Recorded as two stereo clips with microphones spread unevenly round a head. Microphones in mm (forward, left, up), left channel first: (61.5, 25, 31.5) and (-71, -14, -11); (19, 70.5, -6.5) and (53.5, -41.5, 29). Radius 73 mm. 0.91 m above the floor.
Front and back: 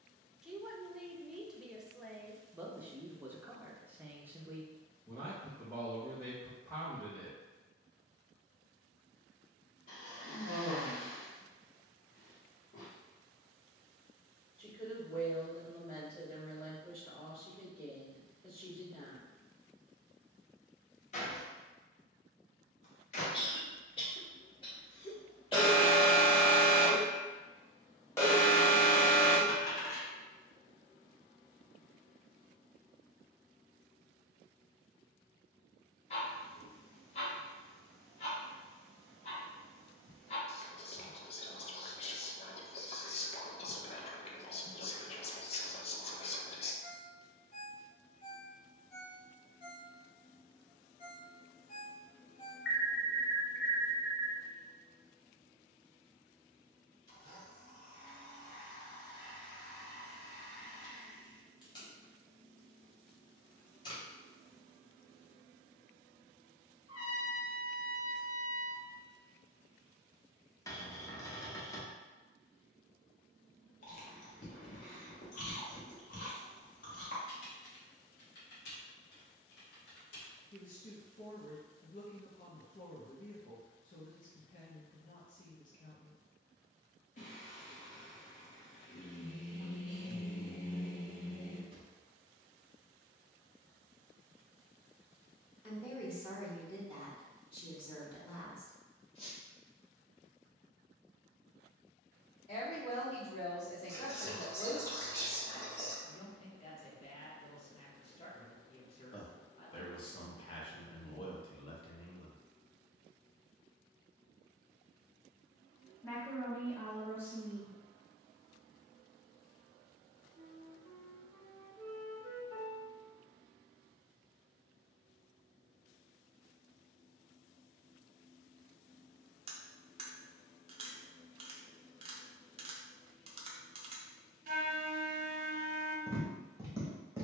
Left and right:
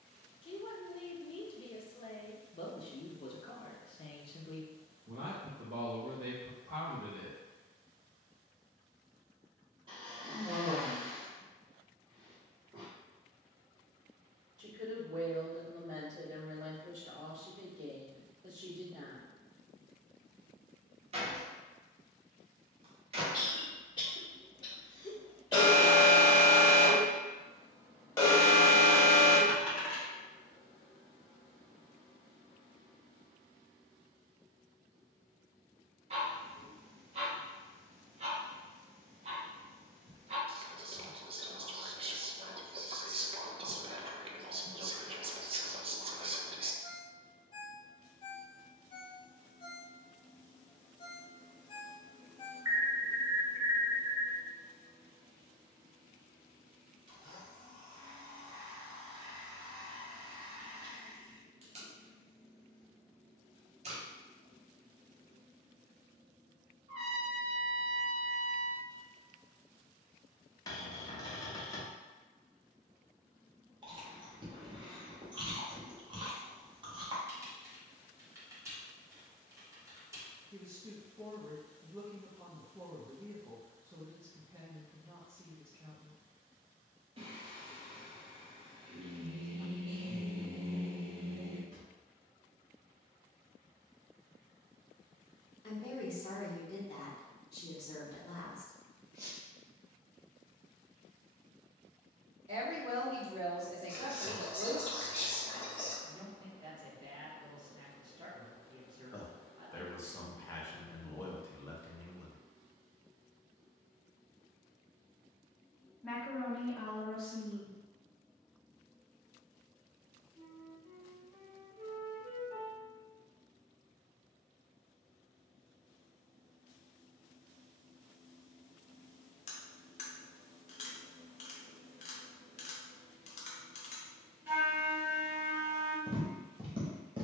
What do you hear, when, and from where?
0.4 s a woman speaking: 120° left, 0.7 m
2.5 s a man speaking: 130° left, 0.5 m
5.1 s a man speaking: 70° right, 0.8 m
9.9 s a cough: 20° right, 1.1 m
14.6 s a woman speaking: 55° right, 2.0 m
21.1 s a door slam: 30° right, 0.9 m
23.3 s a cough: 80° left, 1.4 m
25.5 s an alarm: 100° left, 1.3 m
29.5 s a dropped coin: 5° left, 1.3 m
36.1 s ticking: 35° right, 1.0 m
40.5 s whispering: 35° right, 0.5 m
46.8 s a ringtone: 50° left, 0.9 m
52.6 s an alarm: straight ahead, 0.9 m
57.1 s a blender: 35° right, 1.8 m
61.6 s tape being pulled: 45° right, 1.0 m
66.9 s a trumpet: 30° right, 1.9 m
70.7 s a cupboard door: 95° left, 0.8 m
73.8 s chewing: 20° right, 1.0 m
77.3 s typing on a keyboard: 5° right, 1.4 m
80.5 s a woman speaking: 5° left, 0.7 m
87.2 s singing: 30° right, 1.0 m
91.7 s a drawer: 105° right, 1.1 m
95.6 s a woman speaking: 80° left, 1.3 m
99.2 s a squeak: 20° right, 1.3 m
102.5 s a woman speaking: 35° right, 1.8 m
103.9 s whispering: 105° left, 0.9 m
106.0 s a man speaking: 25° right, 0.9 m
109.1 s a man speaking: 75° left, 0.8 m
116.0 s a woman speaking: 115° left, 0.8 m
120.3 s a flute: 60° right, 1.9 m
122.5 s a piano: 80° left, 1.1 m
129.5 s cutlery clinking: 145° left, 0.5 m
134.5 s a flute: 155° right, 0.6 m
136.1 s tapping: 80° right, 0.9 m